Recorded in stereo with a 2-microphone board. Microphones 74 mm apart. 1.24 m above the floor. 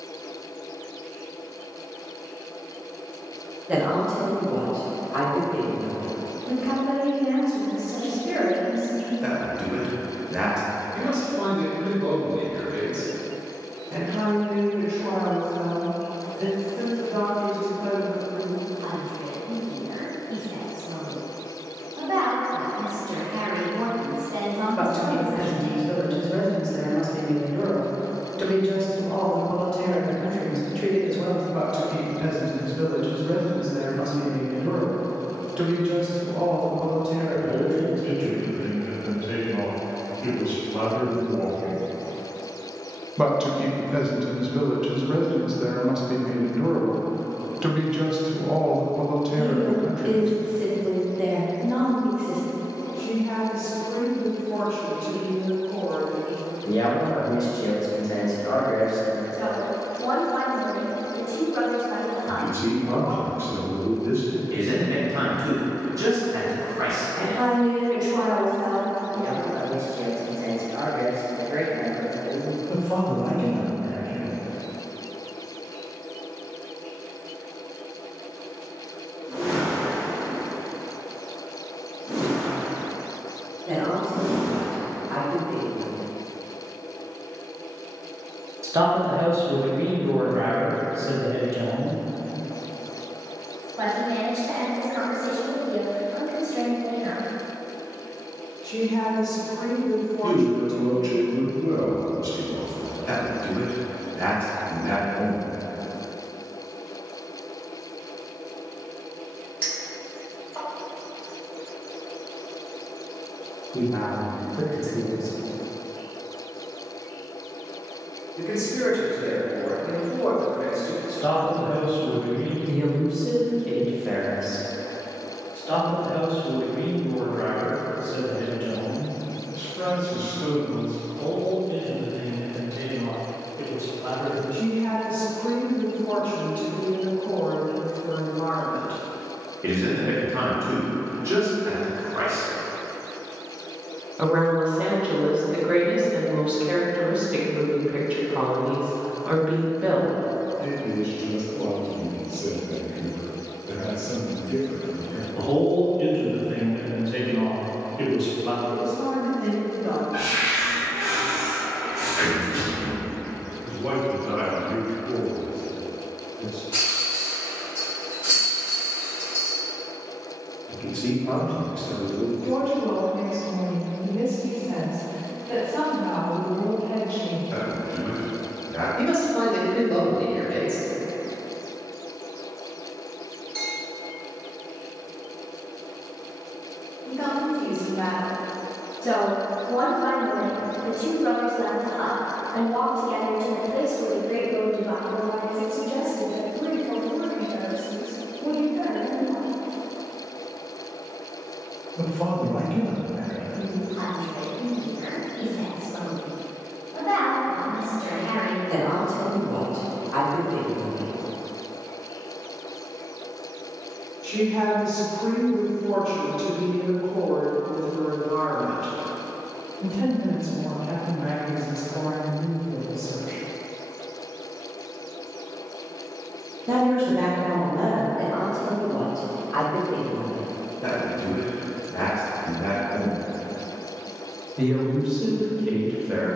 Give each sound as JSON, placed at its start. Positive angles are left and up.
{"t": 3.7, "sound": "a woman speaking", "side_deg": -20, "distance_m": 0.6}
{"t": 6.5, "sound": "a woman speaking", "side_deg": 0, "distance_m": 1.2}
{"t": 9.2, "sound": "a man speaking", "side_deg": -10, "distance_m": 0.7}
{"t": 10.9, "sound": "a man speaking", "side_deg": -20, "distance_m": 1.1}
{"t": 13.9, "sound": "a woman speaking", "side_deg": -30, "distance_m": 0.8}
{"t": 18.4, "sound": "a woman speaking", "side_deg": -75, "distance_m": 0.7}
{"t": 24.8, "sound": "a man speaking", "side_deg": 15, "distance_m": 0.8}
{"t": 31.5, "sound": "a man speaking", "side_deg": -15, "distance_m": 1.2}
{"t": 37.3, "sound": "a man speaking", "side_deg": 50, "distance_m": 1.6}
{"t": 43.2, "sound": "a man speaking", "side_deg": -10, "distance_m": 0.5}
{"t": 49.4, "sound": "a woman speaking", "side_deg": -15, "distance_m": 0.6}
{"t": 53.0, "sound": "a woman speaking", "side_deg": 35, "distance_m": 1.4}
{"t": 56.6, "sound": "a man speaking", "side_deg": 65, "distance_m": 0.6}
{"t": 59.3, "sound": "a woman speaking", "side_deg": 40, "distance_m": 1.3}
{"t": 62.3, "sound": "a man speaking", "side_deg": -40, "distance_m": 0.8}
{"t": 64.5, "sound": "a man speaking", "side_deg": -60, "distance_m": 0.6}
{"t": 67.2, "sound": "a woman speaking", "side_deg": -80, "distance_m": 0.9}
{"t": 69.1, "sound": "a man speaking", "side_deg": -40, "distance_m": 0.7}
{"t": 72.7, "sound": "a man speaking", "side_deg": 50, "distance_m": 1.6}
{"t": 79.3, "sound": "a whoosh", "side_deg": -5, "distance_m": 1.9}
{"t": 83.7, "sound": "a woman speaking", "side_deg": -15, "distance_m": 0.9}
{"t": 88.6, "sound": "a man speaking", "side_deg": -45, "distance_m": 0.6}
{"t": 93.8, "sound": "a woman speaking", "side_deg": -75, "distance_m": 1.2}
{"t": 98.6, "sound": "a woman speaking", "side_deg": 70, "distance_m": 0.6}
{"t": 100.2, "sound": "a man speaking", "side_deg": -65, "distance_m": 0.7}
{"t": 103.0, "sound": "a man speaking", "side_deg": 25, "distance_m": 1.2}
{"t": 109.6, "sound": "a clink", "side_deg": 20, "distance_m": 0.7}
{"t": 113.7, "sound": "a man speaking", "side_deg": 45, "distance_m": 0.9}
{"t": 118.4, "sound": "a man speaking", "side_deg": 50, "distance_m": 0.7}
{"t": 121.1, "sound": "a man speaking", "side_deg": 85, "distance_m": 0.8}
{"t": 122.7, "sound": "a woman speaking", "side_deg": -10, "distance_m": 0.8}
{"t": 125.5, "sound": "a man speaking", "side_deg": 30, "distance_m": 1.4}
{"t": 129.5, "sound": "a man speaking", "side_deg": 45, "distance_m": 1.4}
{"t": 131.1, "sound": "a man speaking", "side_deg": -50, "distance_m": 0.8}
{"t": 134.5, "sound": "a woman speaking", "side_deg": 25, "distance_m": 0.9}
{"t": 139.6, "sound": "a man speaking", "side_deg": -45, "distance_m": 0.8}
{"t": 144.2, "sound": "a woman speaking", "side_deg": -15, "distance_m": 0.6}
{"t": 150.6, "sound": "a man speaking", "side_deg": 45, "distance_m": 1.9}
{"t": 155.3, "sound": "a man speaking", "side_deg": 0, "distance_m": 1.3}
{"t": 158.6, "sound": "a woman speaking", "side_deg": 45, "distance_m": 1.5}
{"t": 160.1, "sound": "a cupboard door", "side_deg": 45, "distance_m": 1.3}
{"t": 163.6, "sound": "a man speaking", "side_deg": 10, "distance_m": 1.2}
{"t": 166.7, "sound": "a rattle", "side_deg": 30, "distance_m": 1.8}
{"t": 170.7, "sound": "a man speaking", "side_deg": 15, "distance_m": 0.7}
{"t": 172.4, "sound": "a woman speaking", "side_deg": 35, "distance_m": 1.5}
{"t": 177.5, "sound": "a man speaking", "side_deg": 40, "distance_m": 1.6}
{"t": 179.0, "sound": "a man speaking", "side_deg": 20, "distance_m": 0.8}
{"t": 183.6, "sound": "a bell", "side_deg": 15, "distance_m": 1.1}
{"t": 187.1, "sound": "a woman speaking", "side_deg": 35, "distance_m": 0.8}
{"t": 189.0, "sound": "a woman speaking", "side_deg": 40, "distance_m": 1.9}
{"t": 195.0, "sound": "a woman speaking", "side_deg": 20, "distance_m": 1.4}
{"t": 202.0, "sound": "a man speaking", "side_deg": 10, "distance_m": 0.9}
{"t": 203.6, "sound": "a woman speaking", "side_deg": 75, "distance_m": 0.8}
{"t": 208.7, "sound": "a woman speaking", "side_deg": 45, "distance_m": 1.3}
{"t": 214.2, "sound": "a woman speaking", "side_deg": 0, "distance_m": 1.3}
{"t": 219.8, "sound": "a woman speaking", "side_deg": 5, "distance_m": 1.9}
{"t": 226.7, "sound": "a woman speaking", "side_deg": -30, "distance_m": 0.7}
{"t": 228.2, "sound": "a woman speaking", "side_deg": 60, "distance_m": 1.1}
{"t": 230.8, "sound": "a man speaking", "side_deg": 50, "distance_m": 0.6}
{"t": 234.6, "sound": "a woman speaking", "side_deg": -10, "distance_m": 0.7}